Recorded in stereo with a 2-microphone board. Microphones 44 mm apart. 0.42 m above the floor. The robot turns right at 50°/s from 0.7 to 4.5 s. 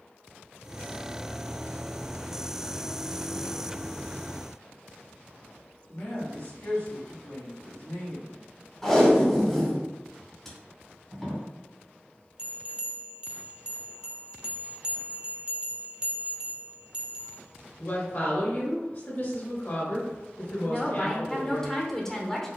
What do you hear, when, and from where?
5.9 s a woman speaking: 65° left (ahead or behind), 2.0 m
8.8 s tape being pulled: 5° left (ahead or behind), 1.5 m
12.4 s a bell: 25° right (ahead or behind), 0.5 m
17.8 s a woman speaking: 55° left (ahead or behind), 1.9 m
20.6 s a woman speaking: 10° left (ahead or behind), 0.8 m